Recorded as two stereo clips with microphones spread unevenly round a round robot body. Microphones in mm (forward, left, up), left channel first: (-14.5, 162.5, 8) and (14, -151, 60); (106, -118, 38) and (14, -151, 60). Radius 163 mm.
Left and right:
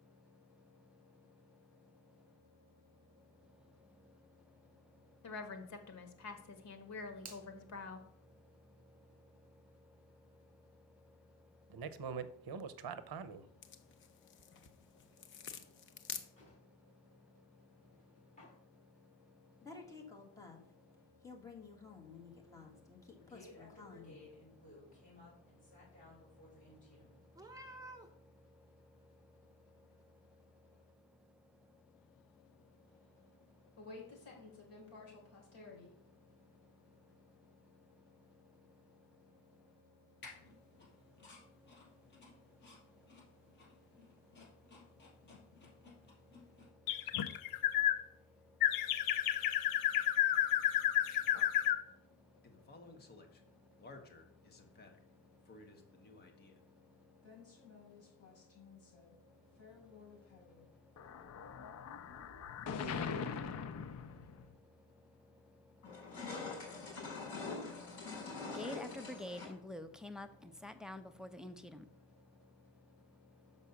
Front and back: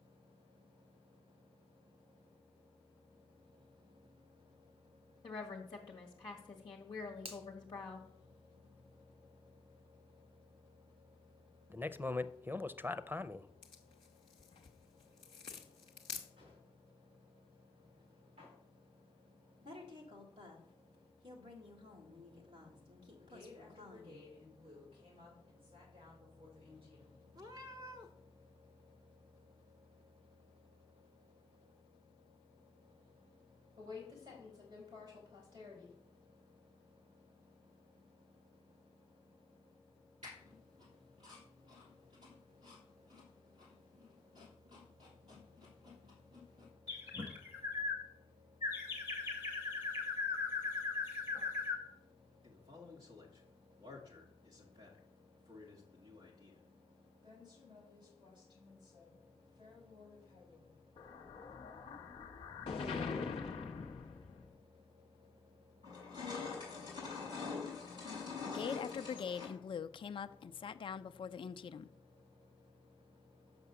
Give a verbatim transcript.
The Reverend Septimus passed his hand wearily over his brow. The next moment, he almost trod upon me. Better take old Buff. He'll bring you home when you get lost and keep puss for a colony. Brigade in blue came up and sat down before the Antietam. Await the sentence of impartial posterity. In the following selection, larger is emphatic, for it is the new idea. Thence your Majesty question and said, fair Lord of Heaven. Brigade after brigade in blue came up and sat down before the Antietam.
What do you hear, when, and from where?
5.2 s a woman speaking: 65° left, 1.5 m
7.2 s a finger snap: 150° right, 1.5 m
11.7 s a man speaking: 80° right, 0.7 m
13.6 s tearing paper: 45° left, 0.6 m
16.4 s a drawer: 165° left, 4 m
19.6 s a woman speaking: 170° left, 1.5 m
23.2 s a woman speaking: 155° left, 5 m
27.4 s a cat meowing: 155° right, 0.7 m
33.8 s a woman speaking: 140° left, 3.5 m
40.2 s a squeak: 155° left, 2.5 m
46.9 s a bird: 125° left, 0.6 m
52.4 s a man speaking: 150° left, 1.4 m
57.2 s a woman speaking: 140° left, 6 m
61.0 s an explosion: 55° left, 0.7 m
65.8 s crushing: 140° left, 6 m
68.5 s a woman speaking: 10° left, 0.5 m